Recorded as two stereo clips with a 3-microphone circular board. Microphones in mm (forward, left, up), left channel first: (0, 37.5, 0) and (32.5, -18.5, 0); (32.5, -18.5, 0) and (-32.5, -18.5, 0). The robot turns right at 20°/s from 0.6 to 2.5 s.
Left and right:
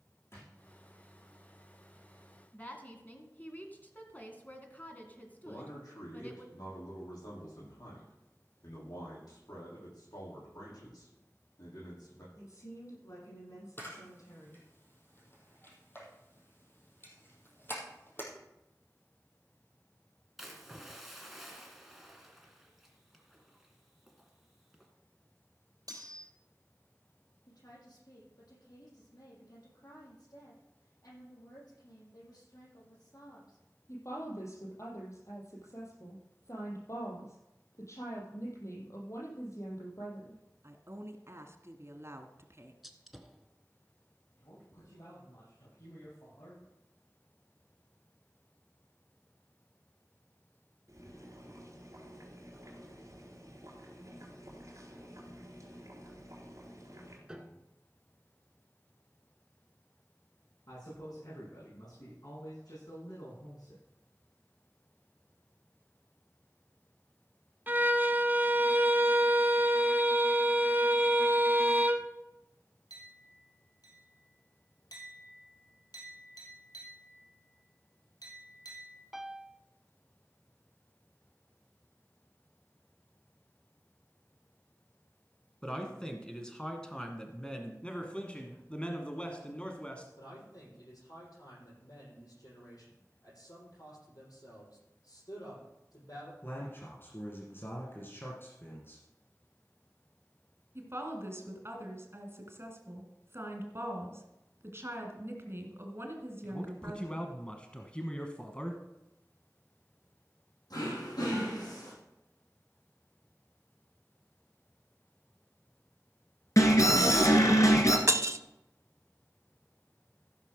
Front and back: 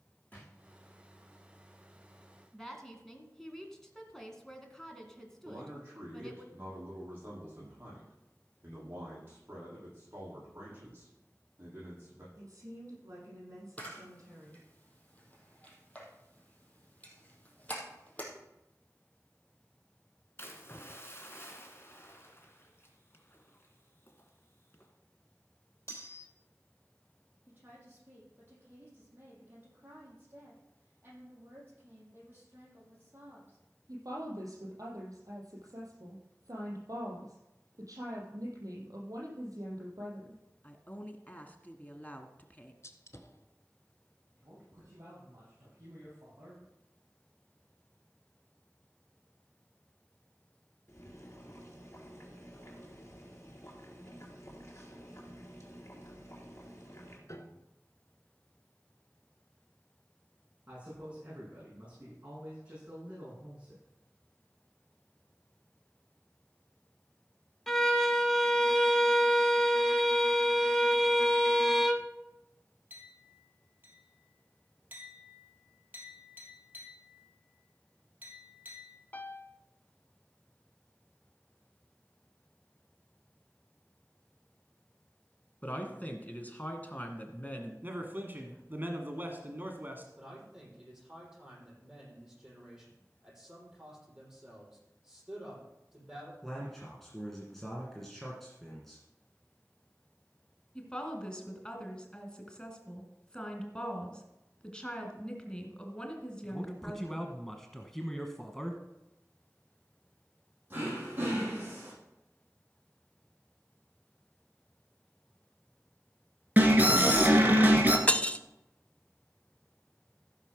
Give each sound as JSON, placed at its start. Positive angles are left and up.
{"t": 0.3, "sound": "a drawer", "azimuth_deg": 70, "distance_m": 6.5}
{"t": 2.5, "sound": "a woman speaking", "azimuth_deg": 80, "distance_m": 1.9}
{"t": 5.5, "sound": "a man speaking", "azimuth_deg": 125, "distance_m": 7.5}
{"t": 12.3, "sound": "a woman speaking", "azimuth_deg": 150, "distance_m": 7.5}
{"t": 13.8, "sound": "a camera shutter", "azimuth_deg": 65, "distance_m": 3.0}
{"t": 20.4, "sound": "a splash", "azimuth_deg": 25, "distance_m": 2.0}
{"t": 25.9, "sound": "cutlery clinking", "azimuth_deg": -35, "distance_m": 3.5}
{"t": 27.5, "sound": "a woman speaking", "azimuth_deg": 125, "distance_m": 6.0}
{"t": 33.9, "sound": "a woman speaking", "azimuth_deg": 155, "distance_m": 5.0}
{"t": 40.6, "sound": "a woman speaking", "azimuth_deg": -50, "distance_m": 1.3}
{"t": 42.8, "sound": "a gunshot", "azimuth_deg": 30, "distance_m": 1.0}
{"t": 44.4, "sound": "a man speaking", "azimuth_deg": 150, "distance_m": 5.0}
{"t": 50.9, "sound": "boiling", "azimuth_deg": -30, "distance_m": 3.0}
{"t": 57.3, "sound": "a piano", "azimuth_deg": 15, "distance_m": 1.0}
{"t": 60.7, "sound": "a man speaking", "azimuth_deg": 110, "distance_m": 8.0}
{"t": 67.7, "sound": "a violin", "azimuth_deg": -80, "distance_m": 0.8}
{"t": 72.9, "sound": "a clink", "azimuth_deg": 120, "distance_m": 3.0}
{"t": 79.1, "sound": "a piano", "azimuth_deg": 25, "distance_m": 0.7}
{"t": 85.6, "sound": "a man speaking", "azimuth_deg": 50, "distance_m": 1.9}
{"t": 87.8, "sound": "a man speaking", "azimuth_deg": 175, "distance_m": 1.4}
{"t": 90.2, "sound": "a man speaking", "azimuth_deg": 105, "distance_m": 6.0}
{"t": 96.4, "sound": "a man speaking", "azimuth_deg": 85, "distance_m": 2.0}
{"t": 100.8, "sound": "a woman speaking", "azimuth_deg": -65, "distance_m": 2.0}
{"t": 106.4, "sound": "a man speaking", "azimuth_deg": 75, "distance_m": 1.0}
{"t": 110.7, "sound": "throat clearing", "azimuth_deg": 125, "distance_m": 5.0}
{"t": 116.6, "sound": "an alarm", "azimuth_deg": 125, "distance_m": 1.8}
{"t": 118.1, "sound": "breaking glass", "azimuth_deg": -65, "distance_m": 0.5}